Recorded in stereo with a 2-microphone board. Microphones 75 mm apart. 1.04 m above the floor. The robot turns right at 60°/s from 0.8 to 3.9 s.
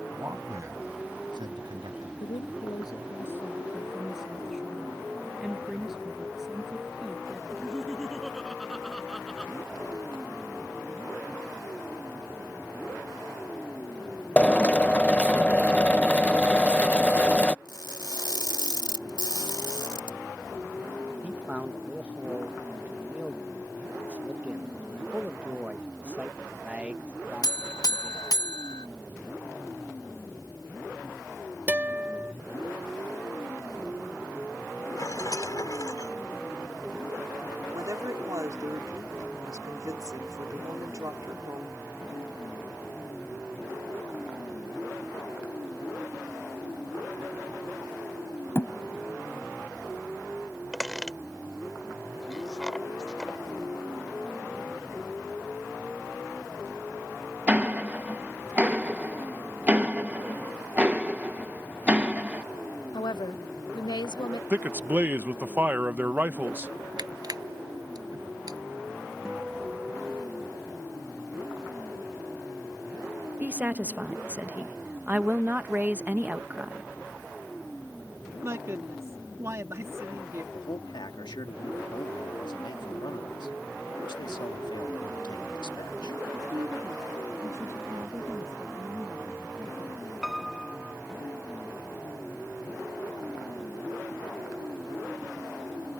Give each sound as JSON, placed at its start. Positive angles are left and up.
{"t": 0.1, "sound": "a man speaking", "azimuth_deg": -135}
{"t": 2.2, "sound": "a woman speaking", "azimuth_deg": 85}
{"t": 7.5, "sound": "laughter", "side_deg": 5}
{"t": 14.4, "sound": "a drill", "side_deg": 20}
{"t": 17.6, "sound": "crushing", "side_deg": 75}
{"t": 21.2, "sound": "a man speaking", "side_deg": -20}
{"t": 27.4, "sound": "a buzzer", "side_deg": 60}
{"t": 31.7, "sound": "a guitar", "side_deg": -25}
{"t": 35.0, "sound": "a rattle", "side_deg": 55}
{"t": 37.7, "sound": "a woman speaking", "side_deg": -50}
{"t": 48.5, "sound": "a thud", "side_deg": 30}
{"t": 50.7, "sound": "a squeak", "side_deg": 5}
{"t": 57.5, "sound": "ticking", "side_deg": -20}
{"t": 62.9, "sound": "a woman speaking", "side_deg": 70}
{"t": 64.5, "sound": "a man speaking", "side_deg": -25}
{"t": 67.0, "sound": "crushing", "side_deg": -60}
{"t": 69.2, "sound": "a guitar", "side_deg": -5}
{"t": 73.4, "sound": "a woman speaking", "side_deg": -20}
{"t": 78.4, "sound": "a man speaking", "side_deg": -40}
{"t": 80.5, "sound": "a man speaking", "side_deg": 80}
{"t": 86.3, "sound": "a woman speaking", "side_deg": -55}
{"t": 90.2, "sound": "a piano", "side_deg": 0}